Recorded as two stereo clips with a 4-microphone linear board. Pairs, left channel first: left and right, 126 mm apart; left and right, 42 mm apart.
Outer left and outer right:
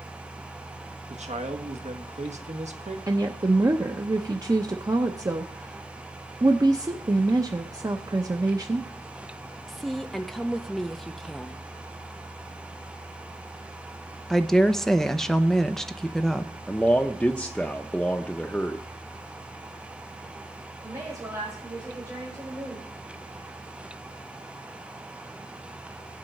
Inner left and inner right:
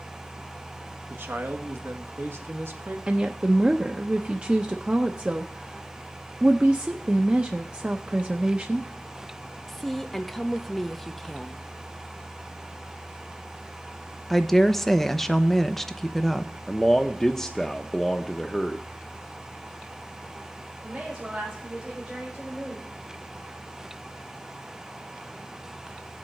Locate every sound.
1.1 s a man speaking: 65° right (ahead or behind), 1.5 m
3.1 s a woman speaking: 30° right (ahead or behind), 0.8 m
9.7 s a woman speaking: 5° left (ahead or behind), 0.9 m
14.3 s a woman speaking: 5° left (ahead or behind), 0.7 m
16.7 s a man speaking: 10° left (ahead or behind), 0.6 m
20.8 s a woman speaking: 25° right (ahead or behind), 4 m